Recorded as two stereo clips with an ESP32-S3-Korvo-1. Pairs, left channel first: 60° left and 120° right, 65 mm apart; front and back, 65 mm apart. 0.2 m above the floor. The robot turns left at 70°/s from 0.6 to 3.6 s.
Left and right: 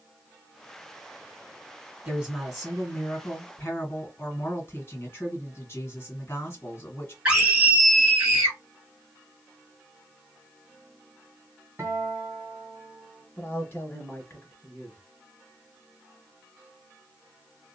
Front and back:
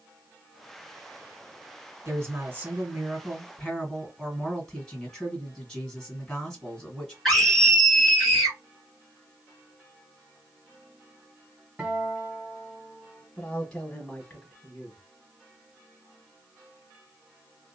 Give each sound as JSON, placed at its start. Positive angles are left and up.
{"t": 2.0, "sound": "a woman speaking", "azimuth_deg": -175, "distance_m": 1.9}
{"t": 7.2, "sound": "a scream", "azimuth_deg": -85, "distance_m": 1.0}
{"t": 11.8, "sound": "a guitar", "azimuth_deg": -110, "distance_m": 1.7}
{"t": 13.4, "sound": "a man speaking", "azimuth_deg": 55, "distance_m": 1.1}